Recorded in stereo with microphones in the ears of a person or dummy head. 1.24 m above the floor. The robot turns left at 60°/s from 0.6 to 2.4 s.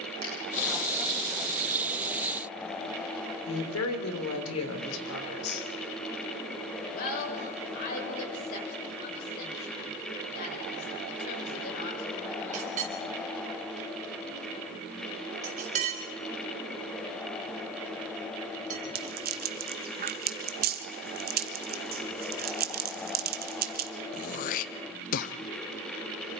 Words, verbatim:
We have very little idea of his progress. Well, I will accept the condescension. That is, in terms of the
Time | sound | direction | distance
0.2 | a finger snap | 50° right (ahead or behind) | 9.5 m
3.5 | a woman speaking | 85° left | 3.5 m
6.9 | a woman speaking | 50° left (ahead or behind) | 6 m
12.5 | a clink | 45° right (ahead or behind) | 2.5 m
18.9 | a rattle | 45° right (ahead or behind) | 0.9 m
24.1 | throat clearing | 45° left (ahead or behind) | 0.9 m